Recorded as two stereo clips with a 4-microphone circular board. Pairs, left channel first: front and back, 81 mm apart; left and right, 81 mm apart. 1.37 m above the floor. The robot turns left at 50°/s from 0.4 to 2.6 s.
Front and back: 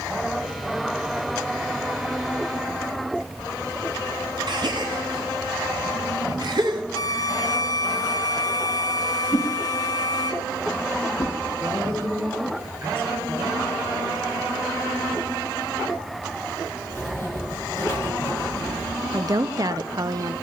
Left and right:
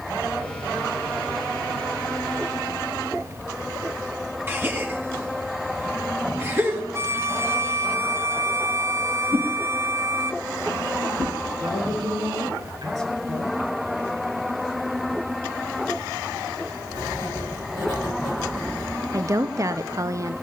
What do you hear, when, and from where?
4.5 s a gasp: 155° right, 1.9 m
6.9 s a violin: 35° right, 0.6 m
9.3 s a whoosh: 30° right, 1.5 m
11.6 s a woman speaking: 120° right, 8 m
16.9 s writing: 65° right, 8 m
19.1 s a woman speaking: 140° right, 0.6 m